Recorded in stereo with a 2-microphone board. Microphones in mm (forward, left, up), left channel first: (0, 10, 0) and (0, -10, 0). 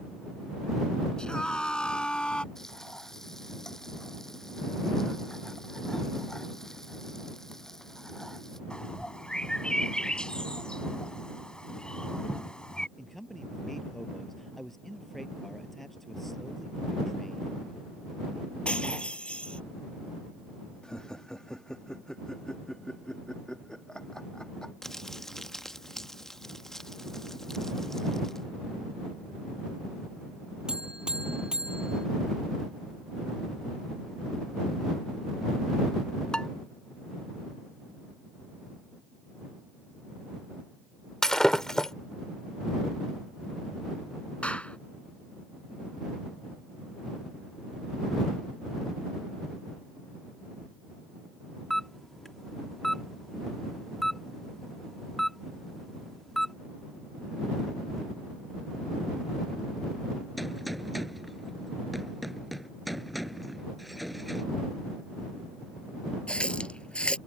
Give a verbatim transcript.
In company with eight hobos, I was in a freight car attached to a slowly moving train.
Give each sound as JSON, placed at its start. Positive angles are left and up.
{"t": 1.2, "sound": "a scream", "side_deg": 40}
{"t": 2.5, "sound": "frying", "side_deg": 20}
{"t": 8.7, "sound": "a bird", "side_deg": 45}
{"t": 13.0, "sound": "a man speaking", "side_deg": 10}
{"t": 18.6, "sound": "breaking glass", "side_deg": 65}
{"t": 20.8, "sound": "laughter", "side_deg": 35}
{"t": 24.8, "sound": "crumpling", "side_deg": 20}
{"t": 30.7, "sound": "a buzzer", "side_deg": -45}
{"t": 36.3, "sound": "dishes clattering", "side_deg": 50}
{"t": 41.2, "sound": "breaking glass", "side_deg": 30}
{"t": 44.4, "sound": "a clap", "side_deg": 80}
{"t": 51.7, "sound": "a camera shutter", "side_deg": 15}
{"t": 60.4, "sound": "a gunshot", "side_deg": 0}
{"t": 66.3, "sound": "a running tap", "side_deg": 60}